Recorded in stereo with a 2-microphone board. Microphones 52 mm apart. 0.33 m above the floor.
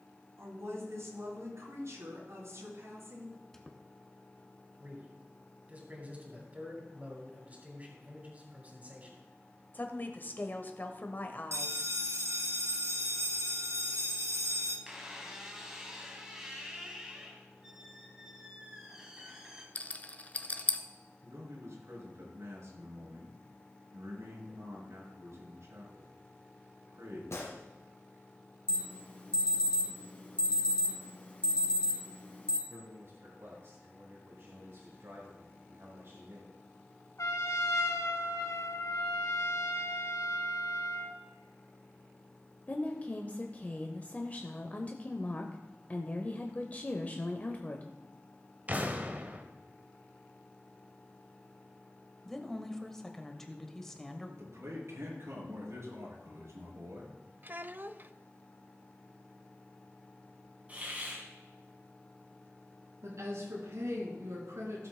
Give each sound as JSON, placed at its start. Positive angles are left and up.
{"t": 0.4, "sound": "a woman speaking", "side_deg": -65, "distance_m": 5.5}
{"t": 3.3, "sound": "a squeak", "side_deg": 10, "distance_m": 1.0}
{"t": 4.8, "sound": "a man speaking", "side_deg": -30, "distance_m": 3.0}
{"t": 9.7, "sound": "a woman speaking", "side_deg": 40, "distance_m": 1.2}
{"t": 11.5, "sound": "a bell", "side_deg": -60, "distance_m": 1.2}
{"t": 14.9, "sound": "a squeak", "side_deg": -10, "distance_m": 1.9}
{"t": 19.8, "sound": "a rattle", "side_deg": 30, "distance_m": 0.8}
{"t": 21.2, "sound": "a man speaking", "side_deg": -65, "distance_m": 4.5}
{"t": 27.3, "sound": "a gunshot", "side_deg": 60, "distance_m": 2.5}
{"t": 28.7, "sound": "an alarm", "side_deg": 25, "distance_m": 2.0}
{"t": 32.7, "sound": "a man speaking", "side_deg": -60, "distance_m": 2.5}
{"t": 37.2, "sound": "a trumpet", "side_deg": 80, "distance_m": 1.1}
{"t": 42.7, "sound": "a woman speaking", "side_deg": 30, "distance_m": 0.9}
{"t": 48.7, "sound": "an explosion", "side_deg": -30, "distance_m": 1.2}
{"t": 52.2, "sound": "a woman speaking", "side_deg": 10, "distance_m": 1.2}
{"t": 54.4, "sound": "a man speaking", "side_deg": -65, "distance_m": 5.0}
{"t": 57.4, "sound": "a child speaking", "side_deg": -40, "distance_m": 0.6}
{"t": 60.7, "sound": "a hiss", "side_deg": -30, "distance_m": 3.5}
{"t": 63.0, "sound": "a woman speaking", "side_deg": -70, "distance_m": 4.5}